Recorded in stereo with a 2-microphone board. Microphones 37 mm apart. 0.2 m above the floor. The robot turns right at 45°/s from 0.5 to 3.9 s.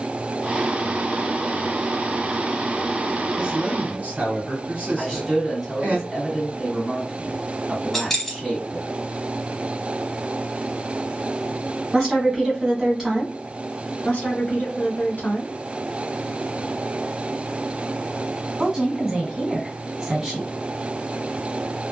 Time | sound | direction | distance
3.4 | a man speaking | 35° right (ahead or behind) | 1.4 m
5.0 | a man speaking | centre (ahead or behind) | 1.6 m
7.9 | keys jangling | 5° left (ahead or behind) | 0.8 m
11.9 | a woman speaking | 10° right (ahead or behind) | 1.3 m
14.1 | a woman speaking | 45° left (ahead or behind) | 1.5 m
18.6 | a woman speaking | 10° right (ahead or behind) | 1.9 m